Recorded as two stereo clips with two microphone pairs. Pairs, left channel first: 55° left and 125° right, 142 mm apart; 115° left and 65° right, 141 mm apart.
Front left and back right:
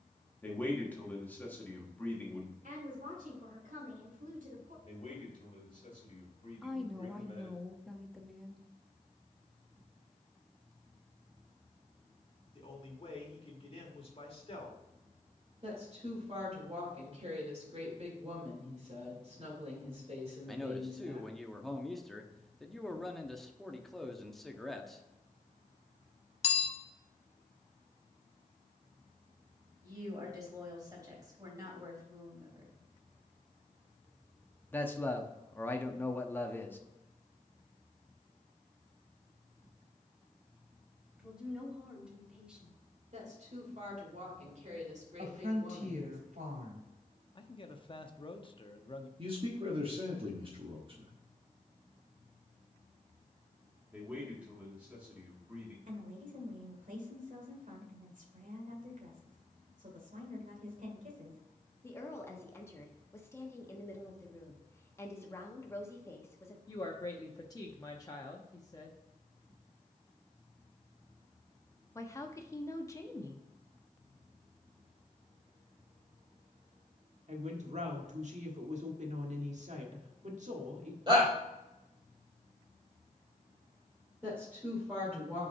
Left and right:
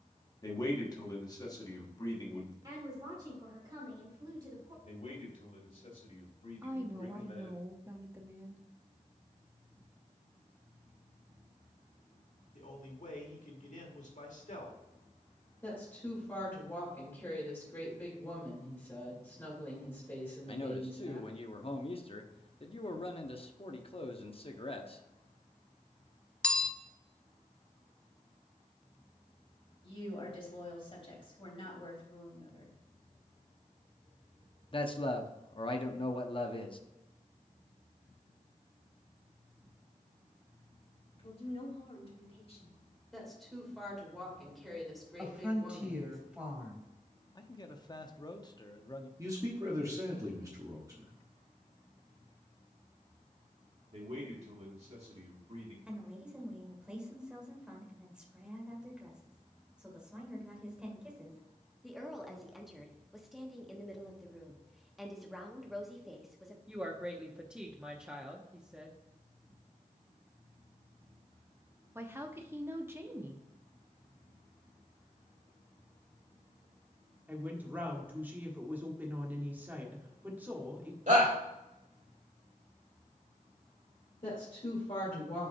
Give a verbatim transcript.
They waited till the necessity of breathing would. Anne was watching for her coming and flew to the port. They waited till the necessity of breathing I would. know, I know. Nakita mo yan. The only way he could get in was by stealth. That's too far to walk and carry this great big woman, he said, snuggling his face in the I noticed too, when you were home Easter, that you were running to sporty clothes and cigarettes. You are disloyal subjects who are not worth ruling over. That's love, or I don't know what love is. It will do no harm to be patient. That's too far to walk and carry this great a big woman. A frontier farm. I can get a fast roadster and run the... You speak rather sadly, Mister Roxer. They waited till the necessity of breathing. And the ladies in waiting placed themselves in front and then sprang out their dresses. So the swineherd got his ten kisses. The Earl, as he entered, was standing in the middle of the room, and his round, rosy face was a... You are greatly fatigued, my child, he said. Why, how could he know Jamie? I went round to see if it was open on any side, but so... It... Ah! That's too far to walk.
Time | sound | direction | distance
0.4 | a man speaking | 115° left | 1.3 m
2.6 | a woman speaking | 120° right | 1.9 m
4.8 | a man speaking | 95° left | 2 m
6.6 | a woman speaking | 40° right | 0.8 m
12.5 | a man speaking | 95° left | 1.8 m
15.6 | a woman speaking | 170° right | 2 m
20.5 | a man speaking | 145° left | 0.8 m
26.4 | a bell | 35° left | 0.6 m
29.8 | a woman speaking | 170° left | 3 m
34.7 | a man speaking | 125° left | 0.6 m
41.2 | a woman speaking | 150° left | 1.7 m
43.1 | a woman speaking | 155° right | 2.5 m
45.2 | a woman speaking | 145° right | 2.5 m
47.4 | a man speaking | 80° left | 0.7 m
49.2 | a man speaking | 115° right | 1.0 m
53.9 | a man speaking | 50° right | 1.3 m
55.9 | a woman speaking | 145° right | 1.9 m
61.8 | a woman speaking | 25° left | 1.0 m
66.7 | a woman speaking | 15° left | 0.7 m
72.0 | a woman speaking | straight ahead | 0.8 m
77.3 | a woman speaking | 135° right | 1.5 m
81.1 | a shout | 75° right | 3 m
84.2 | a woman speaking | 160° left | 1.7 m